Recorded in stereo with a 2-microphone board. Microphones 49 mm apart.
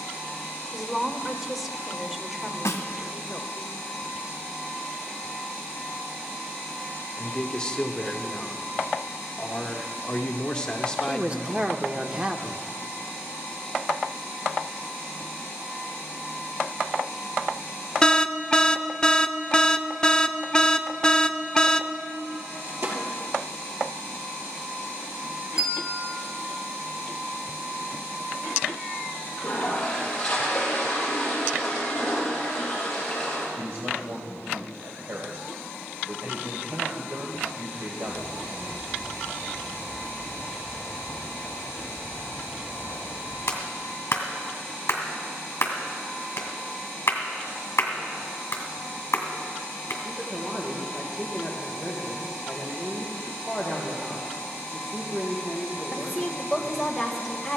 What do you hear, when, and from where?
0.7 s a woman speaking: 10° right (ahead or behind), 1.3 m
2.6 s a snare drum: 80° left, 1.2 m
7.2 s a man speaking: 20° left (ahead or behind), 1.2 m
11.0 s a man speaking: 20° right (ahead or behind), 0.8 m
18.0 s an alarm: 15° left (ahead or behind), 0.5 m
22.8 s a snare drum: 70° right (ahead or behind), 7 m
25.6 s a bell: 15° right (ahead or behind), 4 m
29.4 s a toilet flushing: 20° left (ahead or behind), 6.5 m
33.6 s a man speaking: 60° right (ahead or behind), 2 m
37.9 s a bird: 20° right (ahead or behind), 7 m
43.5 s a clap: 70° left (ahead or behind), 2 m
50.0 s a man speaking: centre (ahead or behind), 2 m
55.9 s a woman speaking: 5° left (ahead or behind), 2.5 m